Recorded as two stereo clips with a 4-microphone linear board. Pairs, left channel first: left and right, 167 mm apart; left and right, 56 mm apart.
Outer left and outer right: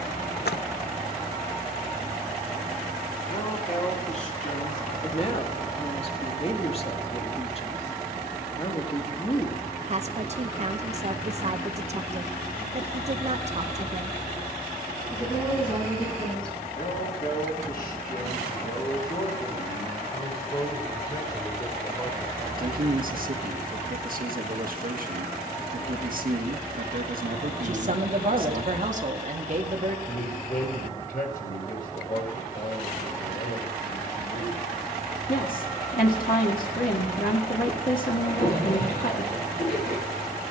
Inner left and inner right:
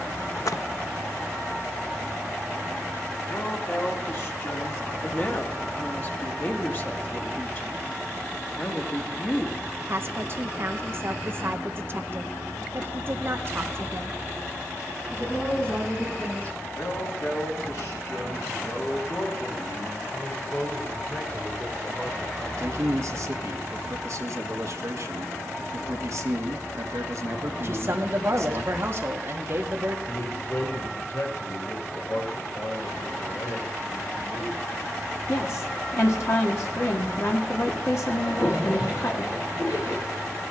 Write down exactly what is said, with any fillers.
How about the strength of the now? You must behave yourself, little beauty. I will beat you. Passepartout found himself beside the detective, but he did not talk to him. The door is already closed. How about the strength of your baby? I will close the detective against the market. Taking Mississippi for purposes of illustration, it will be seen that there has never been... She summoned a varlet of her household and gave the bird... He will close the detective against the heart of time. Yes, and time, spring, ran at the right place on the road when it cut.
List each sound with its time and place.
0.4 s a splash: 80° left, 0.6 m
3.3 s a man speaking: 45° left (ahead or behind), 2.5 m
5.0 s a woman speaking: 35° left (ahead or behind), 1.8 m
9.9 s a woman speaking: 40° right (ahead or behind), 0.7 m
15.1 s a woman speaking: 30° left (ahead or behind), 9 m
16.8 s a man speaking: 65° left (ahead or behind), 6.5 m
20.1 s a man speaking: 25° left (ahead or behind), 4 m
22.6 s a man speaking: 60° right (ahead or behind), 1.5 m
27.6 s a man speaking: 45° right (ahead or behind), 2.0 m
30.1 s a man speaking: 60° left (ahead or behind), 4.5 m
35.3 s a woman speaking: 55° left (ahead or behind), 1.8 m
38.2 s a splash: 55° left (ahead or behind), 7 m